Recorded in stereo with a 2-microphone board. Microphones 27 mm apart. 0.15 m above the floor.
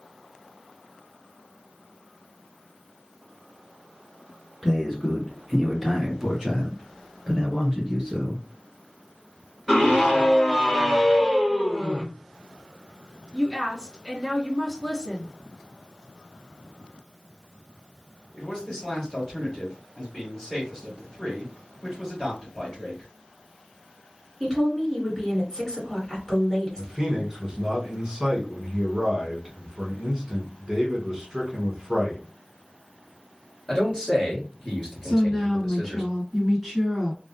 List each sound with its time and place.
4.6 s a man speaking: 20° left (ahead or behind), 1.3 m; by 8.4 s 15° right (ahead or behind), 2.5 m
9.7 s a scream: 5° right (ahead or behind), 2 m
13.3 s a woman speaking: 10° left (ahead or behind), 1.7 m
18.3 s a man speaking: 15° left (ahead or behind), 2.5 m
24.4 s a woman speaking: 15° left (ahead or behind), 1.9 m
26.8 s a man speaking: 20° right (ahead or behind), 1.2 m
33.7 s a man speaking: 15° left (ahead or behind), 2 m
35.0 s a woman speaking: 10° right (ahead or behind), 1.5 m